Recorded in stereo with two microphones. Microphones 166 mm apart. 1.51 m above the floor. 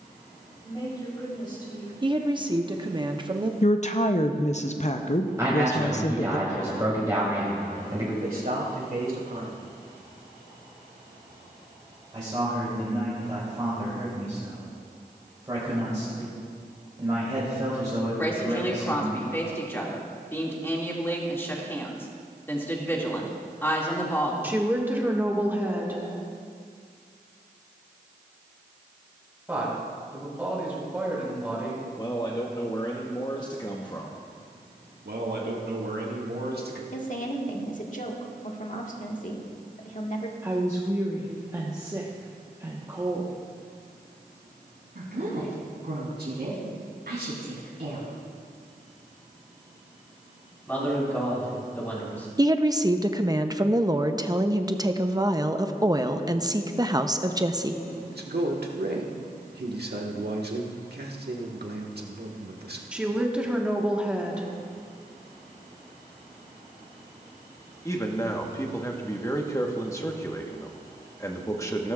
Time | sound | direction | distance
0.6 | a woman speaking | 25° left (ahead or behind) | 4 m
2.0 | a woman speaking | 30° right (ahead or behind) | 0.7 m
3.6 | a woman speaking | 45° left (ahead or behind) | 0.6 m
5.4 | a man speaking | 20° right (ahead or behind) | 2 m
8.2 | a man speaking | 65° right (ahead or behind) | 3 m
12.1 | a man speaking | 25° right (ahead or behind) | 3 m
18.2 | a woman speaking | 15° left (ahead or behind) | 2 m
24.4 | a woman speaking | 10° right (ahead or behind) | 1.8 m
29.5 | a man speaking | 10° right (ahead or behind) | 4.5 m
32.0 | a man speaking | 25° left (ahead or behind) | 0.9 m
35.0 | a man speaking | 75° right (ahead or behind) | 1.7 m
36.9 | a woman speaking | 50° left (ahead or behind) | 1.6 m
40.4 | a woman speaking | 20° right (ahead or behind) | 1.1 m
45.0 | a woman speaking | 75° right (ahead or behind) | 3.5 m
50.7 | a man speaking | 10° left (ahead or behind) | 4.5 m
52.4 | a woman speaking | 25° right (ahead or behind) | 0.6 m
58.1 | a man speaking | 75° right (ahead or behind) | 1.5 m
62.9 | a woman speaking | 5° right (ahead or behind) | 1.3 m
67.8 | a man speaking | 20° left (ahead or behind) | 1.1 m